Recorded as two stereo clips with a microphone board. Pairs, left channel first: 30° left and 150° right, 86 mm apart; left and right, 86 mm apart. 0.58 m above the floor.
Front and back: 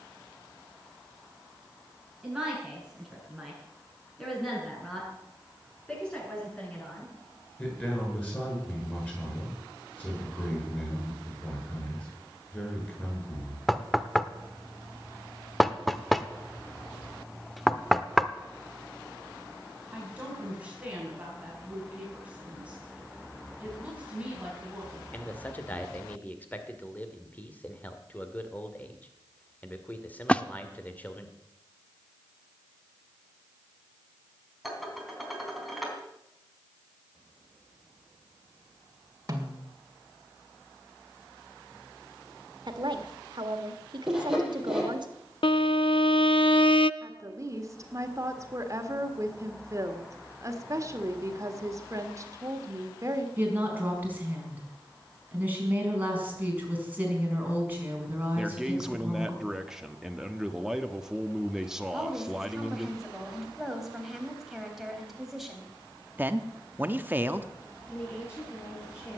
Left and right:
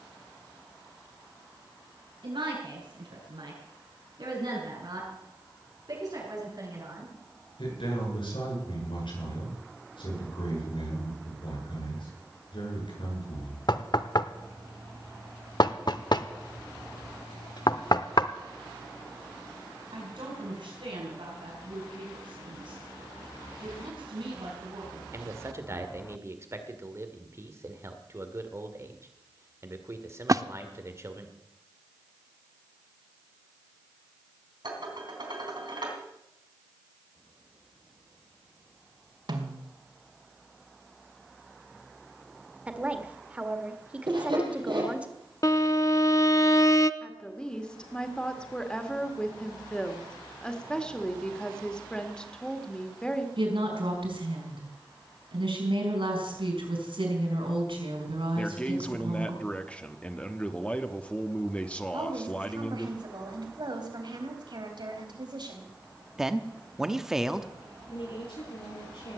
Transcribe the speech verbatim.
In my case, interrupted Mike, there was none of that rot. Bickersdyke wasn't putting it on. It down beside me, my child, said the grave man with the black eyes, very kindly. I don't understand about that Ruth Peters piece. It looks to me like the work of... And with such a diet, they may be expected to live in peace and health to a good old age, and bequeath a similar life to their children. At length, however, he consented to go once. At the least, my thoughts were ever with him filled, especially because his friend told me very... He had not dropped his hand, and as she made her last speech was sitting in her old chair with her eyes... Their gaze went in that direction, and under the light of a full moon they saw, sliding into... and flows from Hamlet's character and position. Then, when he failed... The agent lay in the chair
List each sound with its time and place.
2.2 s a woman speaking: 70° right, 6.5 m; by 7.1 s 45° right, 7.5 m
7.6 s a man speaking: 100° left, 9 m
13.7 s knocking: 120° left, 0.8 m
19.9 s a woman speaking: 75° right, 4.5 m
25.1 s a man speaking: 40° right, 2 m
30.3 s a splash: 45° right, 0.6 m
34.6 s dishes clattering: 60° right, 3.5 m
39.3 s a snare drum: 105° right, 2.5 m
42.7 s a woman speaking: 165° right, 1.6 m
44.1 s sawing: 65° right, 6.5 m
45.4 s a violin: 40° left, 0.5 m
47.0 s a woman speaking: 165° left, 1.8 m
53.4 s a woman speaking: 80° right, 5 m
58.4 s a man speaking: 135° left, 1.1 m
61.9 s a woman speaking: 65° right, 3.5 m
66.2 s a man speaking: 170° right, 0.9 m
67.9 s a woman speaking: 90° left, 9.5 m